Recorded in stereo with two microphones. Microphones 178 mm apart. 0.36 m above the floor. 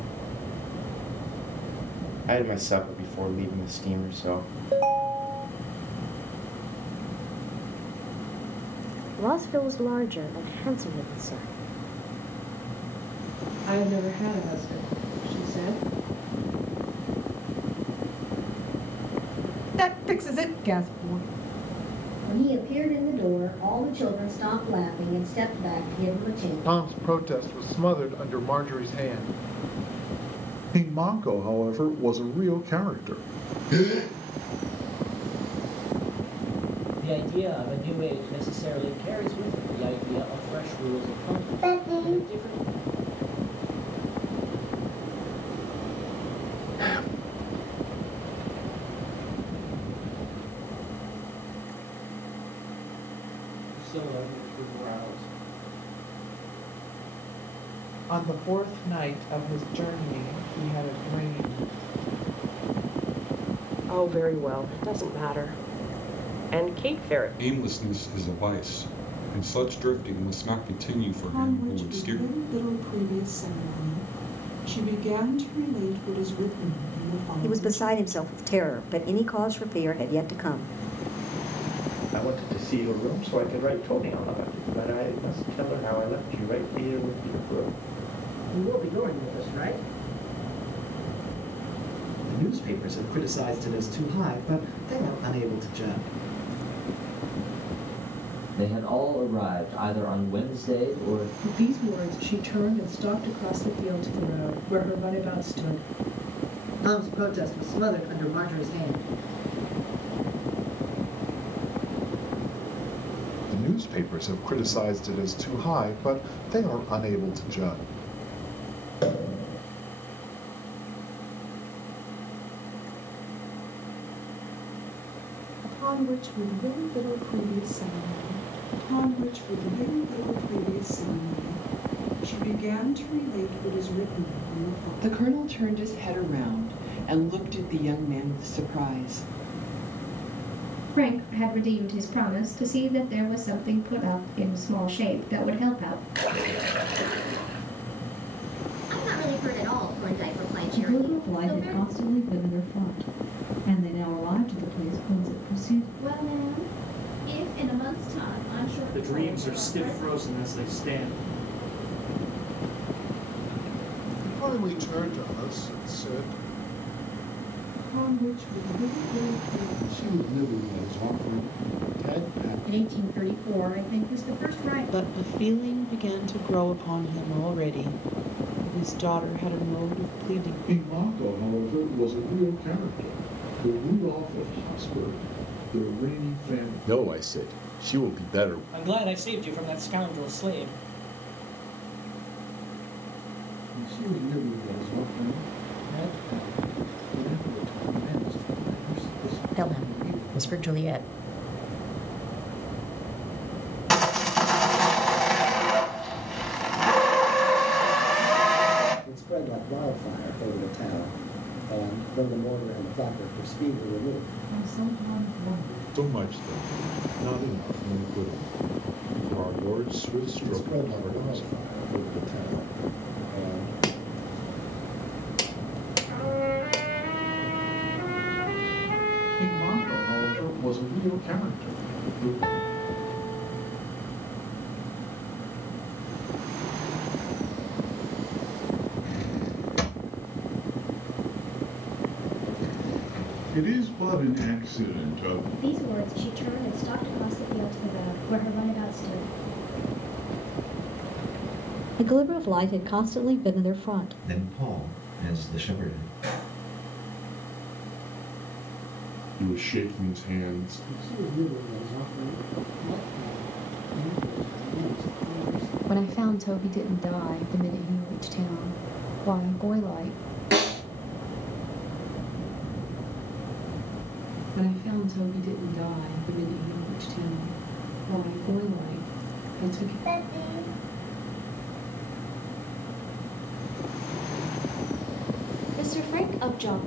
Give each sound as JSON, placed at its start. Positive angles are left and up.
{"t": 2.3, "sound": "a man speaking", "side_deg": -45, "distance_m": 1.9}
{"t": 4.7, "sound": "a ringtone", "side_deg": -35, "distance_m": 0.5}
{"t": 9.2, "sound": "a woman speaking", "side_deg": -15, "distance_m": 0.8}
{"t": 13.7, "sound": "a woman speaking", "side_deg": -75, "distance_m": 5.5}
{"t": 19.8, "sound": "a woman speaking", "side_deg": 5, "distance_m": 2.0}
{"t": 22.2, "sound": "a woman speaking", "side_deg": -60, "distance_m": 2.5}
{"t": 26.6, "sound": "a man speaking", "side_deg": 10, "distance_m": 1.2}
{"t": 30.7, "sound": "a man speaking", "side_deg": -20, "distance_m": 1.1}
{"t": 33.7, "sound": "a gasp", "side_deg": 70, "distance_m": 3.5}
{"t": 37.0, "sound": "a man speaking", "side_deg": -15, "distance_m": 2.0}
{"t": 41.6, "sound": "a child speaking", "side_deg": -15, "distance_m": 1.8}
{"t": 46.8, "sound": "whispering", "side_deg": 25, "distance_m": 0.9}
{"t": 53.7, "sound": "a woman speaking", "side_deg": -75, "distance_m": 6.5}
{"t": 58.1, "sound": "a woman speaking", "side_deg": 40, "distance_m": 1.4}
{"t": 63.9, "sound": "a woman speaking", "side_deg": -5, "distance_m": 1.0}
{"t": 67.4, "sound": "a man speaking", "side_deg": 60, "distance_m": 1.8}
{"t": 71.2, "sound": "a woman speaking", "side_deg": -35, "distance_m": 3.5}
{"t": 77.4, "sound": "a woman speaking", "side_deg": 15, "distance_m": 0.8}
{"t": 82.1, "sound": "a man speaking", "side_deg": 55, "distance_m": 1.7}
{"t": 88.5, "sound": "a man speaking", "side_deg": -70, "distance_m": 6.0}
{"t": 92.3, "sound": "a man speaking", "side_deg": -70, "distance_m": 5.0}
{"t": 98.6, "sound": "a man speaking", "side_deg": -25, "distance_m": 3.0}
{"t": 101.4, "sound": "a woman speaking", "side_deg": -75, "distance_m": 3.5}
{"t": 106.8, "sound": "a man speaking", "side_deg": -75, "distance_m": 4.5}
{"t": 113.5, "sound": "a man speaking", "side_deg": 20, "distance_m": 1.3}
{"t": 119.0, "sound": "a pop", "side_deg": 25, "distance_m": 1.2}
{"t": 125.6, "sound": "a woman speaking", "side_deg": -25, "distance_m": 2.0}
{"t": 128.7, "sound": "a woman speaking", "side_deg": 70, "distance_m": 3.5}
{"t": 135.0, "sound": "a woman speaking", "side_deg": -45, "distance_m": 2.5}
{"t": 141.0, "sound": "a woman speaking", "side_deg": -45, "distance_m": 5.0}
{"t": 146.2, "sound": "a splash", "side_deg": -65, "distance_m": 3.0}
{"t": 148.9, "sound": "a woman speaking", "side_deg": -75, "distance_m": 4.0}
{"t": 150.8, "sound": "a woman speaking", "side_deg": 45, "distance_m": 3.0}
{"t": 156.0, "sound": "a woman speaking", "side_deg": -75, "distance_m": 3.5}
{"t": 158.9, "sound": "a man speaking", "side_deg": -60, "distance_m": 4.5}
{"t": 164.2, "sound": "a man speaking", "side_deg": 25, "distance_m": 1.6}
{"t": 167.8, "sound": "a woman speaking", "side_deg": -70, "distance_m": 4.5}
{"t": 169.8, "sound": "a man speaking", "side_deg": -60, "distance_m": 2.0}
{"t": 172.7, "sound": "a woman speaking", "side_deg": -75, "distance_m": 5.5}
{"t": 174.9, "sound": "a woman speaking", "side_deg": 40, "distance_m": 1.1}
{"t": 180.7, "sound": "a man speaking", "side_deg": -50, "distance_m": 4.5}
{"t": 186.9, "sound": "a man speaking", "side_deg": -20, "distance_m": 0.8}
{"t": 188.7, "sound": "a man speaking", "side_deg": -40, "distance_m": 1.8}
{"t": 193.7, "sound": "a man speaking", "side_deg": -75, "distance_m": 5.0}
{"t": 199.6, "sound": "a woman speaking", "side_deg": -5, "distance_m": 1.0}
{"t": 203.9, "sound": "sawing", "side_deg": 0, "distance_m": 1.5}
{"t": 209.1, "sound": "a man speaking", "side_deg": 60, "distance_m": 4.0}
{"t": 214.5, "sound": "a man speaking", "side_deg": -75, "distance_m": 6.0}
{"t": 215.9, "sound": "a man speaking", "side_deg": -30, "distance_m": 1.5}
{"t": 220.4, "sound": "a man speaking", "side_deg": -55, "distance_m": 6.0}
{"t": 223.8, "sound": "chopping", "side_deg": 25, "distance_m": 1.1}
{"t": 226.1, "sound": "a trumpet", "side_deg": -65, "distance_m": 3.5}
{"t": 229.4, "sound": "a man speaking", "side_deg": 30, "distance_m": 3.0}
{"t": 232.4, "sound": "a piano", "side_deg": 25, "distance_m": 1.3}
{"t": 239.1, "sound": "a drawer", "side_deg": 75, "distance_m": 1.8}
{"t": 243.5, "sound": "a man speaking", "side_deg": -75, "distance_m": 4.5}
{"t": 245.5, "sound": "a woman speaking", "side_deg": 65, "distance_m": 3.5}
{"t": 252.0, "sound": "a woman speaking", "side_deg": -30, "distance_m": 0.9}
{"t": 254.2, "sound": "a man speaking", "side_deg": -70, "distance_m": 6.5}
{"t": 256.2, "sound": "a gunshot", "side_deg": -70, "distance_m": 6.0}
{"t": 259.4, "sound": "a man speaking", "side_deg": -50, "distance_m": 1.6}
{"t": 260.9, "sound": "a man speaking", "side_deg": -60, "distance_m": 4.0}
{"t": 265.9, "sound": "a woman speaking", "side_deg": 20, "distance_m": 1.6}
{"t": 270.5, "sound": "a snare drum", "side_deg": -75, "distance_m": 4.5}
{"t": 274.6, "sound": "a woman speaking", "side_deg": -65, "distance_m": 4.5}
{"t": 280.1, "sound": "a child speaking", "side_deg": -50, "distance_m": 1.2}
{"t": 285.8, "sound": "a woman speaking", "side_deg": 50, "distance_m": 2.0}